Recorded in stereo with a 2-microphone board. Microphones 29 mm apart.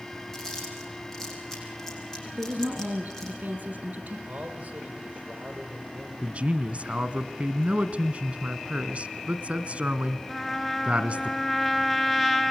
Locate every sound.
0.3 s chewing: 15° left (ahead or behind), 7 m
2.4 s a woman speaking: 60° right (ahead or behind), 4.5 m
4.3 s a man speaking: 40° right (ahead or behind), 7.5 m
6.2 s a man speaking: 45° right (ahead or behind), 1.6 m
10.3 s a trumpet: 5° left (ahead or behind), 1.2 m